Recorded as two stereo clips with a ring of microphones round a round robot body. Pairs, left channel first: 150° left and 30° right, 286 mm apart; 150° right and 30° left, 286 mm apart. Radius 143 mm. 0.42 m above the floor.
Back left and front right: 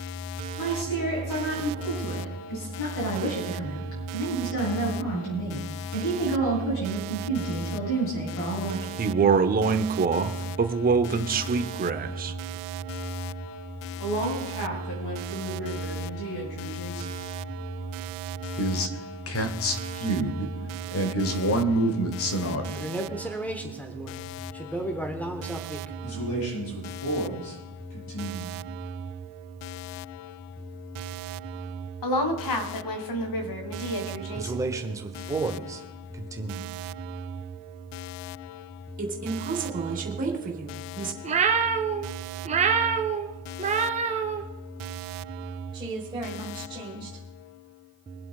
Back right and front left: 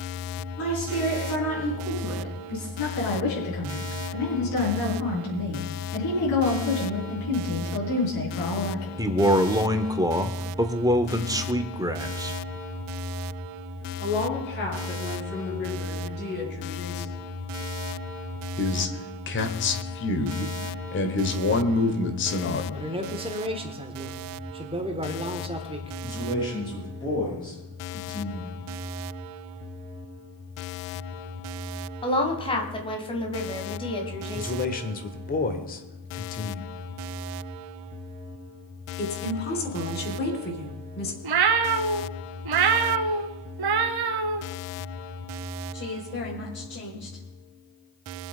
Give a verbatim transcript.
My spirits are not in Coldwood. It's not that I wish it to come out. The man has done no harm to me, and he may go on pushing with impunity till doomsday for all I can. He wore a loincloth of woven sweetgrass. A long path that went from the river to Medea drew Jason. His Cat's Fugue and his one-movement sonata. Under no consideration, Sandor, should Beauregard allow himself to be... His relations with boys continued. Along the path that went from the river, Medea drew Jason. His relations with boys continued. It's impossible I should wait for you, Miss... She is very much changed.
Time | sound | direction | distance
0.6 | a woman speaking | 170° left | 5.5 m
2.8 | a woman speaking | straight behind | 5.5 m
9.0 | a man speaking | 35° right | 0.9 m
14.0 | a woman speaking | 155° left | 6 m
18.6 | a man speaking | 170° left | 1.7 m
22.7 | a man speaking | 70° left | 1.3 m
26.0 | a man speaking | 135° left | 9 m
32.0 | a woman speaking | 140° left | 2.5 m
34.4 | a man speaking | 105° right | 1.6 m
39.0 | a woman speaking | 95° right | 3.5 m
41.2 | a cat meowing | 40° left | 1.2 m
45.7 | a woman speaking | 105° right | 2.0 m